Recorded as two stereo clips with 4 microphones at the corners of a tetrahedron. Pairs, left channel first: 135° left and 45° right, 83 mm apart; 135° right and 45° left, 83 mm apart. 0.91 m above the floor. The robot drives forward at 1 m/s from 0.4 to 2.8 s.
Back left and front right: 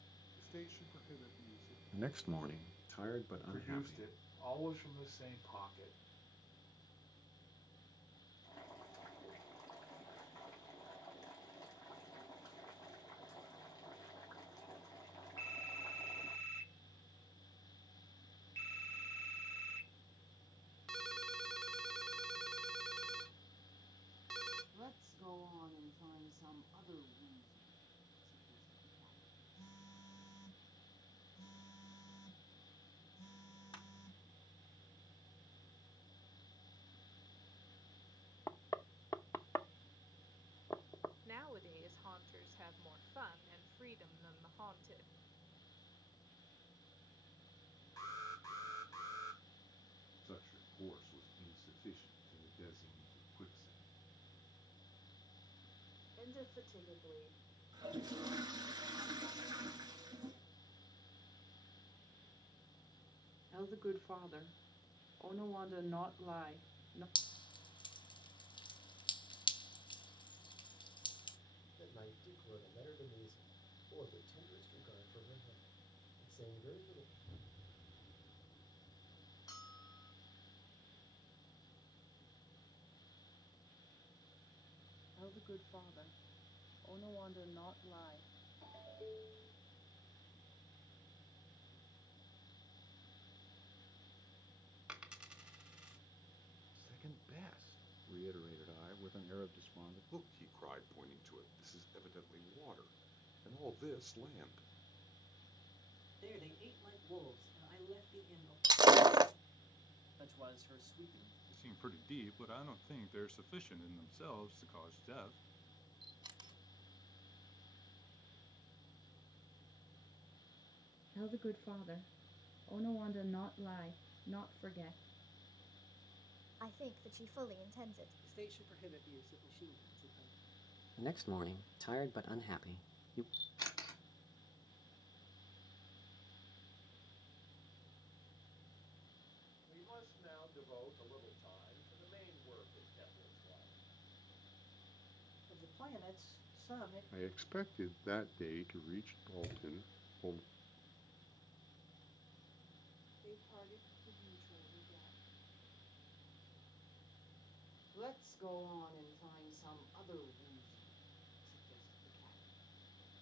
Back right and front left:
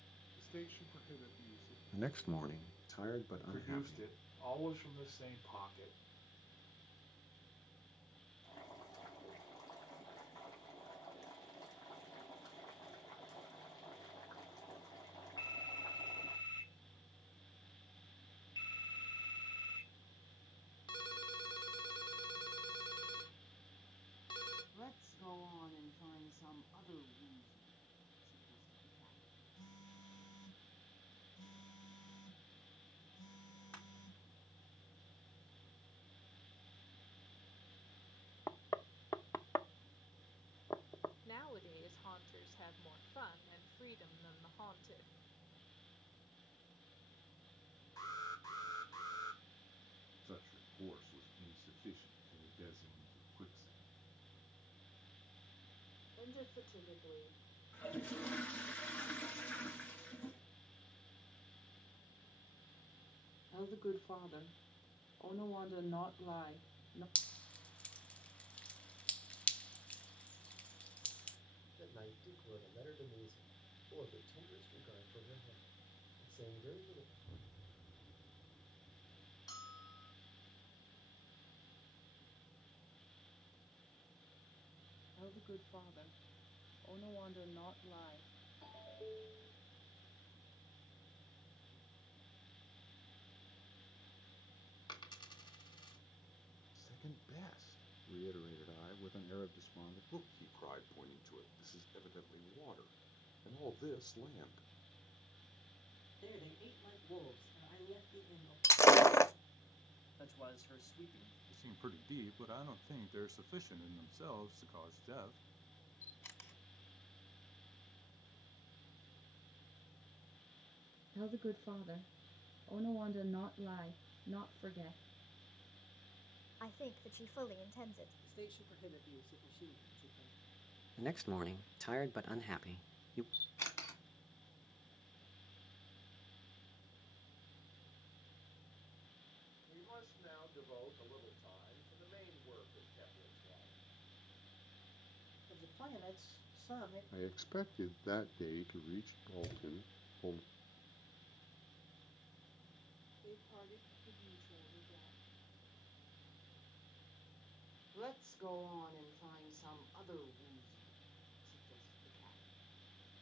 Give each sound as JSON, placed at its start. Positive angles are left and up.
{"t": 0.4, "sound": "a man speaking", "azimuth_deg": 155, "distance_m": 0.8}
{"t": 1.9, "sound": "a man speaking", "azimuth_deg": -30, "distance_m": 0.5}
{"t": 3.4, "sound": "a man speaking", "azimuth_deg": 180, "distance_m": 3.5}
{"t": 8.4, "sound": "boiling", "azimuth_deg": 180, "distance_m": 3.5}
{"t": 15.4, "sound": "a phone ringing", "azimuth_deg": -170, "distance_m": 3.5}
{"t": 20.9, "sound": "a ringtone", "azimuth_deg": -140, "distance_m": 1.0}
{"t": 24.7, "sound": "a woman speaking", "azimuth_deg": -80, "distance_m": 1.4}
{"t": 29.6, "sound": "a phone buzzing", "azimuth_deg": -175, "distance_m": 3.0}
{"t": 33.7, "sound": "crushing", "azimuth_deg": 150, "distance_m": 5.5}
{"t": 38.5, "sound": "knocking", "azimuth_deg": 175, "distance_m": 0.6}
{"t": 41.2, "sound": "a woman speaking", "azimuth_deg": -105, "distance_m": 0.9}
{"t": 48.0, "sound": "an alarm", "azimuth_deg": 180, "distance_m": 1.9}
{"t": 50.2, "sound": "a man speaking", "azimuth_deg": 100, "distance_m": 1.9}
{"t": 56.2, "sound": "a woman speaking", "azimuth_deg": -150, "distance_m": 3.5}
{"t": 57.7, "sound": "a toilet flushing", "azimuth_deg": -70, "distance_m": 1.5}
{"t": 63.5, "sound": "a woman speaking", "azimuth_deg": -130, "distance_m": 1.7}
{"t": 67.2, "sound": "dripping", "azimuth_deg": 150, "distance_m": 0.7}
{"t": 71.8, "sound": "a man speaking", "azimuth_deg": 150, "distance_m": 3.5}
{"t": 77.1, "sound": "an explosion", "azimuth_deg": 145, "distance_m": 2.5}
{"t": 79.5, "sound": "a bell", "azimuth_deg": 180, "distance_m": 4.0}
{"t": 85.2, "sound": "a woman speaking", "azimuth_deg": -175, "distance_m": 1.2}
{"t": 88.6, "sound": "a ringtone", "azimuth_deg": 175, "distance_m": 4.5}
{"t": 94.9, "sound": "a dropped coin", "azimuth_deg": -125, "distance_m": 1.3}
{"t": 96.8, "sound": "a man speaking", "azimuth_deg": -115, "distance_m": 0.6}
{"t": 100.1, "sound": "a man speaking", "azimuth_deg": -135, "distance_m": 1.1}
{"t": 106.2, "sound": "a man speaking", "azimuth_deg": -130, "distance_m": 2.5}
{"t": 108.6, "sound": "breaking glass", "azimuth_deg": -80, "distance_m": 0.6}
{"t": 110.2, "sound": "a man speaking", "azimuth_deg": -85, "distance_m": 1.4}
{"t": 111.5, "sound": "a man speaking", "azimuth_deg": 60, "distance_m": 0.6}
{"t": 116.0, "sound": "a camera shutter", "azimuth_deg": -75, "distance_m": 1.3}
{"t": 121.2, "sound": "a woman speaking", "azimuth_deg": 85, "distance_m": 1.3}
{"t": 126.6, "sound": "a woman speaking", "azimuth_deg": -85, "distance_m": 0.7}
{"t": 128.2, "sound": "a man speaking", "azimuth_deg": -145, "distance_m": 1.5}
{"t": 131.0, "sound": "a man speaking", "azimuth_deg": 140, "distance_m": 0.6}
{"t": 133.3, "sound": "a camera shutter", "azimuth_deg": 170, "distance_m": 1.8}
{"t": 139.7, "sound": "a man speaking", "azimuth_deg": 175, "distance_m": 4.0}
{"t": 145.5, "sound": "a man speaking", "azimuth_deg": 175, "distance_m": 3.5}
{"t": 147.1, "sound": "a man speaking", "azimuth_deg": -155, "distance_m": 0.6}
{"t": 149.4, "sound": "a thud", "azimuth_deg": -115, "distance_m": 2.0}
{"t": 153.2, "sound": "a woman speaking", "azimuth_deg": -175, "distance_m": 3.5}
{"t": 157.9, "sound": "a woman speaking", "azimuth_deg": 145, "distance_m": 3.0}